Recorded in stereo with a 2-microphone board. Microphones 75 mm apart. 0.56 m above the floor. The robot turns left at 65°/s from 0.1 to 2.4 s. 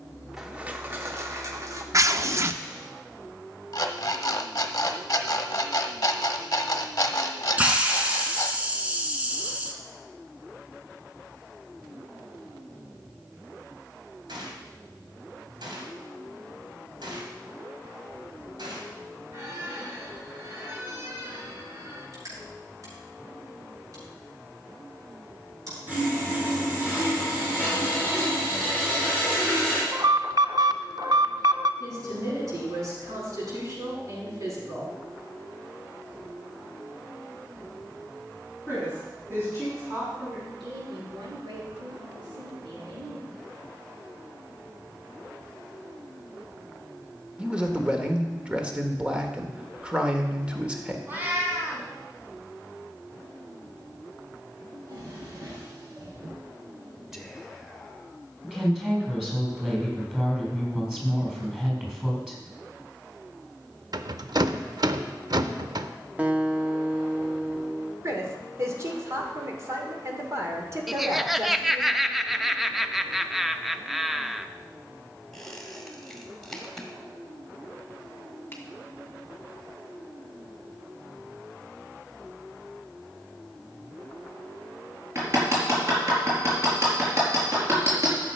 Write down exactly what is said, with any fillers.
His timidity was constitutional and physical. Prentice, his cheeks hot from it. Gave me one great proof of the city being in. He was at the wedding, dressed in black and crying into his head. The cantankerous old lady regarded me once more from head to foot. Prentice, his cheeks hot from excitement at the fire, tipped up just as...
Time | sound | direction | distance
0.3 | crushing | 5° right | 1.2 m
1.9 | tearing paper | 45° right (ahead or behind) | 0.5 m
3.7 | an alarm clock | 50° left (ahead or behind) | 1.1 m
7.6 | a hiss | 20° right (ahead or behind) | 1.4 m
14.3 | a gunshot | 75° right (ahead or behind) | 2.5 m
19.3 | a squeak | 40° right (ahead or behind) | 5.5 m
22.1 | crushing | 45° right (ahead or behind) | 6.5 m
25.9 | sawing | 20° right (ahead or behind) | 4.5 m
29.9 | an alarm | 60° right (ahead or behind) | 0.5 m
31.8 | a woman speaking | 45° right (ahead or behind) | 6 m
38.7 | a woman speaking | 35° right (ahead or behind) | 5.5 m
40.5 | a woman speaking | 75° right (ahead or behind) | 5.5 m
47.4 | a man speaking | 15° right (ahead or behind) | 1.5 m
51.1 | a cat meowing | 30° right (ahead or behind) | 2.5 m
54.7 | a drawer | 50° right (ahead or behind) | 4 m
57.1 | whispering | 5° right (ahead or behind) | 1.9 m
58.4 | a woman speaking | 5° right (ahead or behind) | 4 m
63.9 | a rattle | 60° right (ahead or behind) | 0.6 m
66.2 | a guitar | 20° right (ahead or behind) | 1.0 m
68.0 | a woman speaking | 40° right (ahead or behind) | 2.0 m
70.9 | laughter | 5° right (ahead or behind) | 0.6 m
75.3 | a squeak | 5° left (ahead or behind) | 2 m
78.5 | a finger snap | 25° left (ahead or behind) | 2 m
85.2 | hammering | 40° right (ahead or behind) | 4.5 m